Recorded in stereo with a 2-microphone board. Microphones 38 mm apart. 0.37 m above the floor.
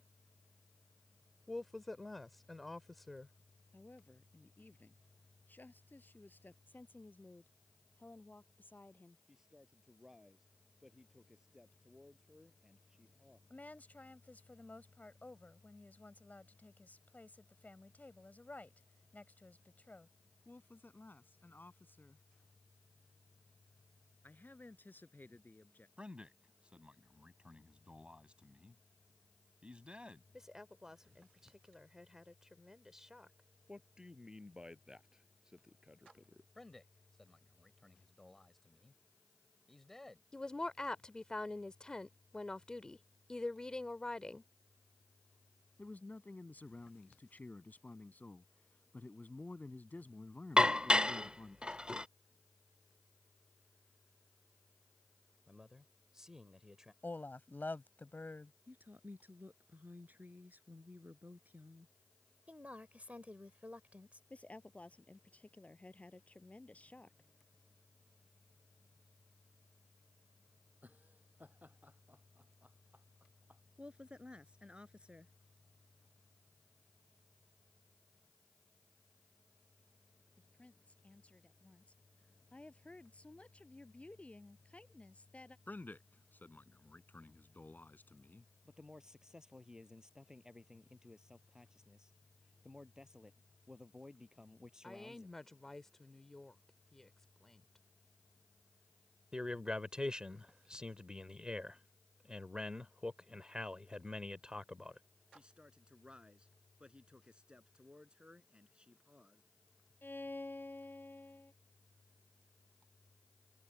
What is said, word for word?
Wolf was at last an officer. However, in the evening, just as she was stepping... Sensing his mood, Helen walked beside him. She started to rise, but he took a step towards her, and she paused. A man's triumph is for the most part over when he is once allowed to take his place at the family table as a right, next to his betrothed. Wolf was at last an officer. I have anticipated the objection. Prendick, said Montgomery, turning his dull eyes to me. He's dead. Miss Appleblossom in particular had had a tremendous shock. What do you mean by that? Said the caterpillar. Prendick, said Montgomery, turning his dull eyes to me. He's dead. He was more apt to be found in his tent when off duty, either reading or writing. There was nothing in the surroundings to cheer a desponding soul, but it was more than his dismal environment upon it. My mother, seeing that he attracted... Olaf loved the bird. You taught me to look behind trees when we were both young. King Mark assented with reluctance. Miss Appleblossom in particular had had a tremendous shock. Wolf was at last an officer. The prince answered at once. I have heard so much of your beauty and kindness that I... Prendick, said Montgomery, turning his dull eyes to me. But the more successful he is in stuffing everything into his self-consciousness, the more desolate will the void become which surrounds it. I ain't much wise to New York, he explained. Theory of gravitation seemed to be in the air, and Wren, Hook, and Hallie had many a talk about it. He started to rise, but he took a step towards her, and she paused.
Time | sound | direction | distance
1.5 | a woman speaking | 5° left (ahead or behind) | ?
3.7 | a woman speaking | 60° left (ahead or behind) | ?
6.7 | a woman speaking | 60° left (ahead or behind) | ?
9.3 | a man speaking | 10° right (ahead or behind) | ?
13.5 | a woman speaking | 50° left (ahead or behind) | ?
20.4 | a woman speaking | 65° left (ahead or behind) | ?
24.2 | a man speaking | 60° left (ahead or behind) | ?
26.0 | a man speaking | 30° right (ahead or behind) | ?
30.3 | a woman speaking | 15° right (ahead or behind) | ?
33.7 | a man speaking | 20° right (ahead or behind) | ?
36.5 | a man speaking | 10° left (ahead or behind) | ?
40.3 | a woman speaking | 20° left (ahead or behind) | ?
45.8 | a man speaking | 50° left (ahead or behind) | ?
50.6 | dishes clattering | 25° right (ahead or behind) | ?
55.5 | a man speaking | 15° right (ahead or behind) | ?
57.0 | a woman speaking | 60° left (ahead or behind) | ?
58.7 | a woman speaking | 55° right (ahead or behind) | ?
62.5 | a woman speaking | 40° right (ahead or behind) | ?
64.3 | a woman speaking | 40° left (ahead or behind) | ?
70.8 | laughter | 45° right (ahead or behind) | ?
73.8 | a woman speaking | 30° right (ahead or behind) | ?
80.4 | a woman speaking | 35° left (ahead or behind) | ?
85.7 | a man speaking | 55° left (ahead or behind) | ?
88.7 | a man speaking | 15° right (ahead or behind) | ?
94.8 | a woman speaking | 10° left (ahead or behind) | ?
99.3 | a man speaking | 25° right (ahead or behind) | ?
105.3 | a man speaking | 25° right (ahead or behind) | ?
110.0 | a violin | 65° left (ahead or behind) | ?